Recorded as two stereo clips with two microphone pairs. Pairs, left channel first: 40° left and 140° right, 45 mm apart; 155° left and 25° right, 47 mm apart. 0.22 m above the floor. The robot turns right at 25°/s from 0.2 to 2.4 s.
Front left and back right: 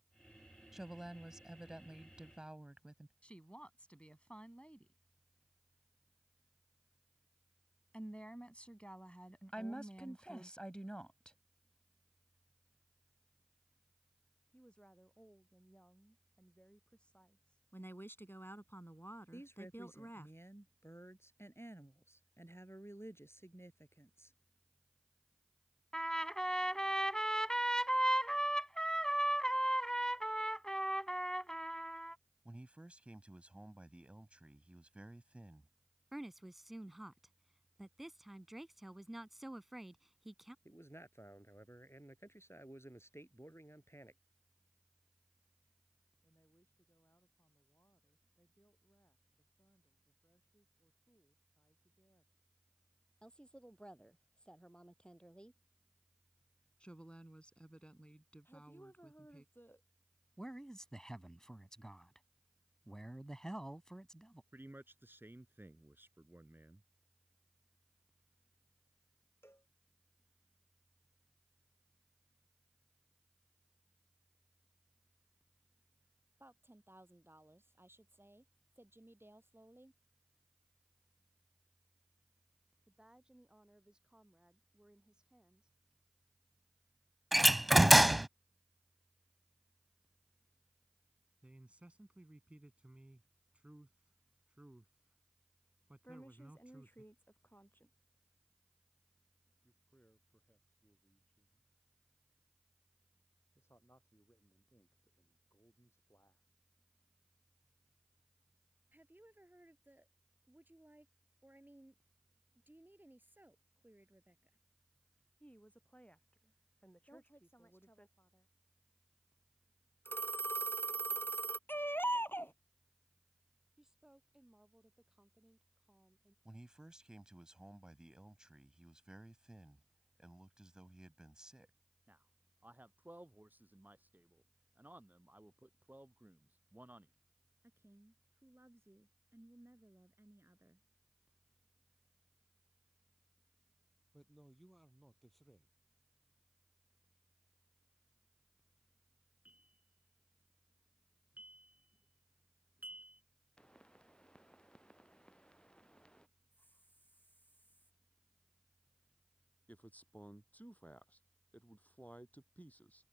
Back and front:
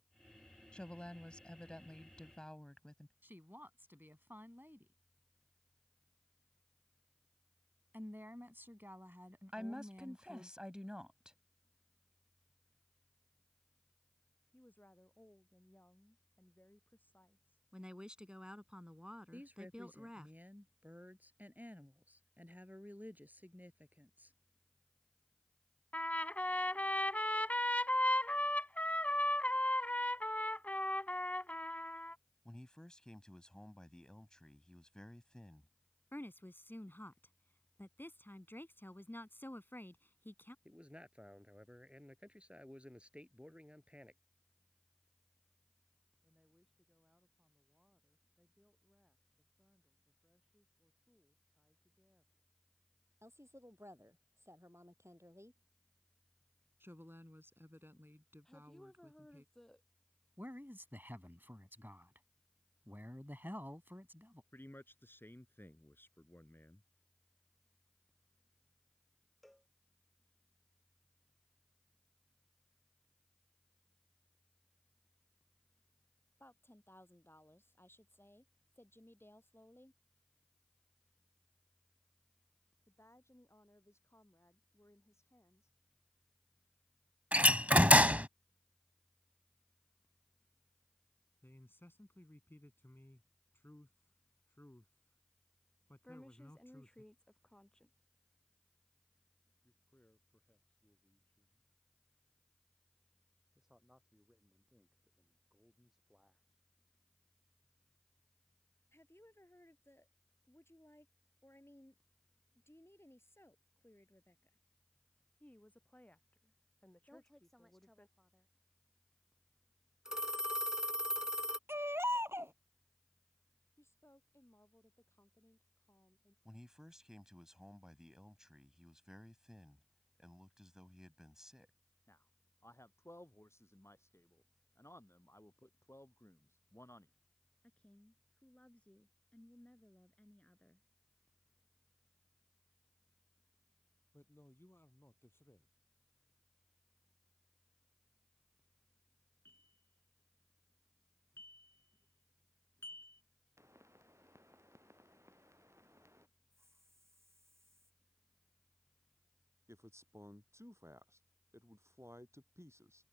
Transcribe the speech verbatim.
Chauvelin was evidently devoured with him. She wants to be a fine lady. And there met Sir Galahad, an I old must man confess I do not. He was rather old and young, and very precise. When they wished to go out upon the water, These they built rafts. men, birds, and animals, and have a religious significance. When he first came to his home by the elm tree, he was very thin. Ernest was soon hot, but this time Drakestail was not so afraid. He count. It was not found, however, and the countryside was in a state bordering on panic. When they wished to go out upon the water, they built rafts of bundles of rushes or tools tied together. Elsie's little brother, said her mamma tenderly. Chauvelin was evidently devoured with impatience. The... Where is the heaven for its God? Where the hell for its devil? Pretty much the same thing, whispered one man. About ten thousand dollars, I should say, said Jimmie Dale slowly. The badge and the honor of his comrade were in his hands. They incessantly repeated to me, truth, truth, but there was no and truth. Retreats of conscience. Your prayer perhaps will reach him. This ought not to be written in ink, but in golden splash. Have you ever heard of the, would you like, or I mean, do you need any soap? Queried Rebecca. He was a play actor, and the church people would have been... Don't take so much trouble, been... Father. He spoke and marveled at the confident, calm, and... When he first came to his home by the elm tree, he was very thin and looked as though he had been sick. Now, I have twelve horses in my stable, and on them I will put twelve grooms, one on each. A king who loves you and will never love any other. But no, you are not afraid. If it spun too fast, it would fly to pieces.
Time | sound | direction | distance
0.7 | a woman speaking | 155° left | ?
3.2 | a woman speaking | 15° right | ?
7.9 | a woman speaking | 15° right | ?
9.5 | a woman speaking | 15° left | ?
14.5 | a woman speaking | 105° left | ?
17.7 | a woman speaking | 45° left | ?
19.3 | a woman speaking | 25° left | ?
25.9 | a trumpet | 115° left | ?
32.5 | a man speaking | 150° right | ?
36.1 | a woman speaking | 135° left | ?
40.6 | a man speaking | 40° left | ?
46.2 | a woman speaking | 55° left | ?
53.2 | a woman speaking | 30° right | ?
56.8 | a woman speaking | 20° right | ?
58.5 | a woman speaking | 75° left | ?
60.4 | a man speaking | 30° right | ?
64.5 | a man speaking | 170° right | ?
69.4 | a cowbell | 70° left | ?
76.4 | a woman speaking | 170° right | ?
82.9 | a woman speaking | 150° left | ?
87.3 | a door slam | 55° right | ?
91.4 | a man speaking | 165° left | ?
96.0 | a woman speaking | 85° left | ?
99.6 | a man speaking | 105° left | ?
103.5 | a man speaking | 60° left | ?
108.9 | a woman speaking | straight behind | ?
115.4 | a woman speaking | 100° left | ?
117.1 | a woman speaking | 75° left | ?
120.0 | a phone ringing | 50° left | ?
121.7 | a baby crying | straight ahead | ?
123.8 | a woman speaking | 140° left | ?
126.5 | a man speaking | 90° right | ?
132.1 | a man speaking | 170° left | ?
137.6 | a woman speaking | 140° right | ?
144.1 | a man speaking | 125° left | ?
149.4 | a bell | 170° left | ?
153.6 | a pop | 30° right | ?
156.5 | a hiss | 5° right | ?
159.7 | a man speaking | 15° right | ?